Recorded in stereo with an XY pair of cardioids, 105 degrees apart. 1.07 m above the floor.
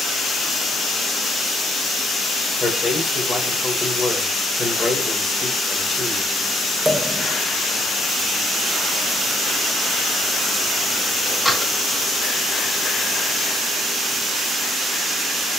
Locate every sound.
2.6 s a man speaking: 30° left, 5.5 m
6.8 s a pop: 10° right, 0.6 m
11.4 s a door slam: 10° right, 4.5 m